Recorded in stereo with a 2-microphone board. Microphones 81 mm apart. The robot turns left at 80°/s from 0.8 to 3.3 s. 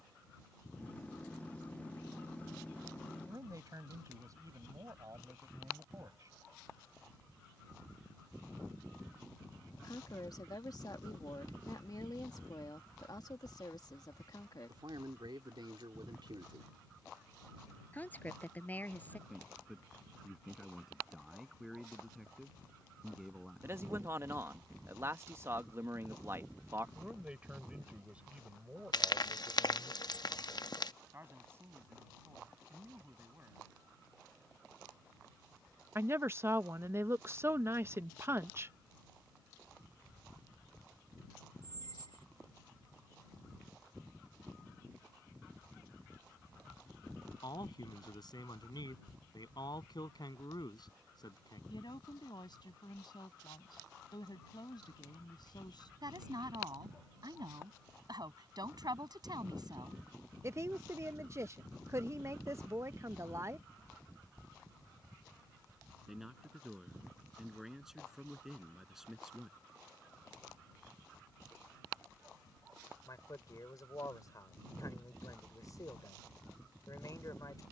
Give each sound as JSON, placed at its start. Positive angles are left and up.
{"t": 3.2, "sound": "a man speaking", "side_deg": -40}
{"t": 9.8, "sound": "a woman speaking", "side_deg": 55}
{"t": 14.7, "sound": "a man speaking", "side_deg": -75}
{"t": 17.9, "sound": "a woman speaking", "side_deg": 20}
{"t": 19.3, "sound": "a man speaking", "side_deg": 0}
{"t": 23.6, "sound": "a man speaking", "side_deg": -35}
{"t": 26.9, "sound": "a man speaking", "side_deg": -15}
{"t": 28.9, "sound": "frying", "side_deg": 60}
{"t": 31.1, "sound": "a man speaking", "side_deg": -30}
{"t": 36.0, "sound": "a woman speaking", "side_deg": -30}
{"t": 41.6, "sound": "a squeak", "side_deg": 80}
{"t": 47.4, "sound": "a man speaking", "side_deg": 60}
{"t": 51.7, "sound": "a woman speaking", "side_deg": 65}
{"t": 56.0, "sound": "a woman speaking", "side_deg": -55}
{"t": 60.4, "sound": "a woman speaking", "side_deg": -35}
{"t": 66.1, "sound": "a man speaking", "side_deg": -5}
{"t": 73.1, "sound": "a man speaking", "side_deg": 45}